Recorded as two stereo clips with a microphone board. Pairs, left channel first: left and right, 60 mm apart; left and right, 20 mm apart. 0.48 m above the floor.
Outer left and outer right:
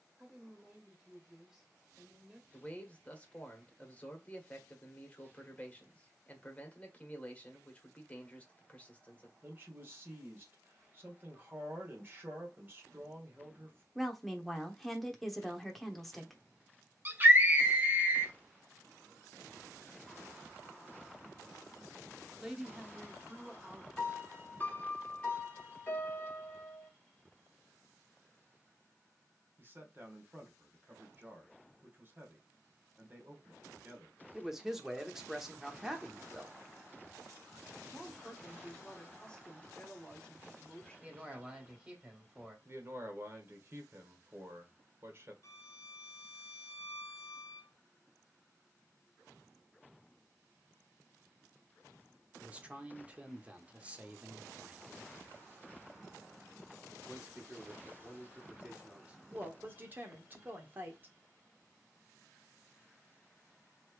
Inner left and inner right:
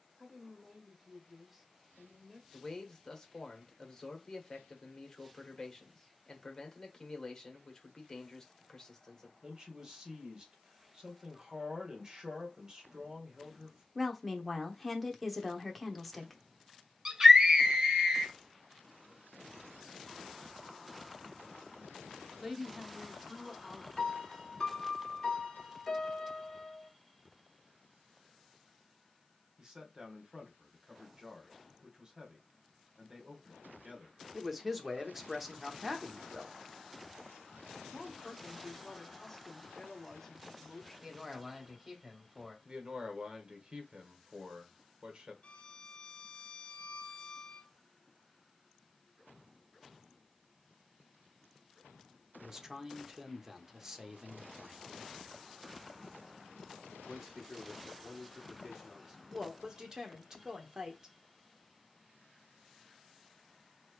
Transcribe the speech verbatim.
How do you name the two waves? The waves thus formed absorb the effect of the mutual perturbations and prevent an accumulation which would be dangerous to the persistence of... Then she was seized. Something hard and sharp and strong held her... Ralph, meanwhile, handed Isabel her candlestick. Lady Henry threw out... He sat down in front of her, the covered jars, which was heavy, and they opened it together. It was his way of expressing how happy he felt. John Perkins was not accustomed to analyzing his emotions. Leonora wanted to keep him for... Leonora wanted to keep him for... What shall... He was trying to invent a saving plan. One speaker with one interpretation on this. Wolfe was determined to go and fight.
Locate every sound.
0.2 s a woman speaking: 10° right (ahead or behind), 1.9 m
2.5 s a man speaking: 20° left (ahead or behind), 1.4 m
9.4 s a man speaking: 30° right (ahead or behind), 1.9 m
13.9 s a woman speaking: centre (ahead or behind), 0.9 m
17.1 s a scream: 30° right (ahead or behind), 0.9 m
22.4 s a woman speaking: 10° right (ahead or behind), 0.7 m
24.0 s a piano: 30° left (ahead or behind), 1.3 m
29.6 s a man speaking: 35° right (ahead or behind), 1.6 m
34.3 s a man speaking: 5° right (ahead or behind), 0.9 m
37.9 s a woman speaking: 15° left (ahead or behind), 1.5 m
41.0 s a man speaking: 15° right (ahead or behind), 2 m
42.6 s a man speaking: 40° right (ahead or behind), 1.4 m
45.4 s a violin: 55° left (ahead or behind), 0.6 m
52.4 s a man speaking: 20° right (ahead or behind), 0.8 m
57.1 s a man speaking: 15° right (ahead or behind), 1.3 m
59.3 s a woman speaking: 30° right (ahead or behind), 1.2 m